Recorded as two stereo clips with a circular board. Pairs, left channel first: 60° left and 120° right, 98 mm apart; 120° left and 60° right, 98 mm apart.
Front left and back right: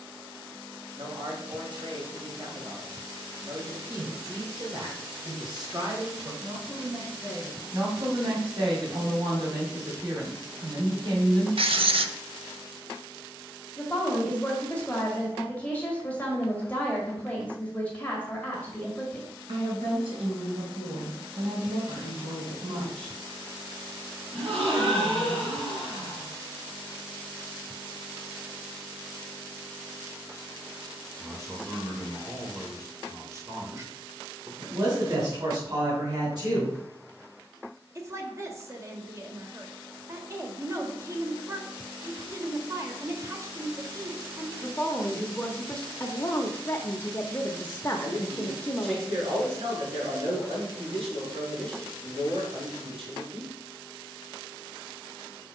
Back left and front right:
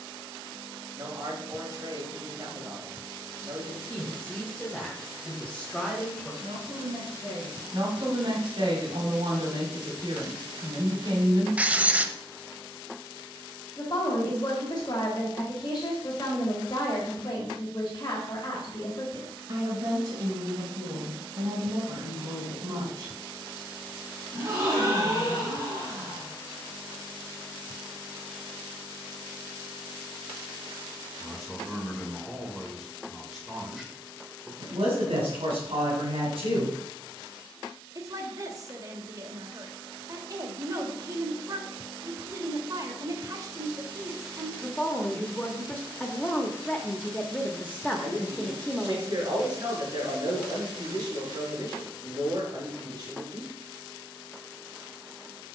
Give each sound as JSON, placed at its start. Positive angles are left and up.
{"t": 1.0, "sound": "a man speaking", "azimuth_deg": -105, "distance_m": 2.0}
{"t": 3.9, "sound": "a woman speaking", "azimuth_deg": -160, "distance_m": 2.0}
{"t": 6.4, "sound": "a woman speaking", "azimuth_deg": -55, "distance_m": 2.0}
{"t": 7.7, "sound": "a woman speaking", "azimuth_deg": -85, "distance_m": 2.5}
{"t": 11.6, "sound": "writing", "azimuth_deg": -135, "distance_m": 0.5}
{"t": 13.8, "sound": "a woman speaking", "azimuth_deg": 130, "distance_m": 2.0}
{"t": 19.5, "sound": "a woman speaking", "azimuth_deg": -110, "distance_m": 3.5}
{"t": 24.3, "sound": "a gasp", "azimuth_deg": -120, "distance_m": 4.0}
{"t": 31.2, "sound": "a man speaking", "azimuth_deg": -150, "distance_m": 1.7}
{"t": 34.6, "sound": "a man speaking", "azimuth_deg": -80, "distance_m": 3.0}
{"t": 38.0, "sound": "a woman speaking", "azimuth_deg": -85, "distance_m": 1.3}
{"t": 44.6, "sound": "a woman speaking", "azimuth_deg": 110, "distance_m": 1.1}
{"t": 46.0, "sound": "a woman speaking", "azimuth_deg": 70, "distance_m": 0.8}
{"t": 48.0, "sound": "a man speaking", "azimuth_deg": -105, "distance_m": 4.5}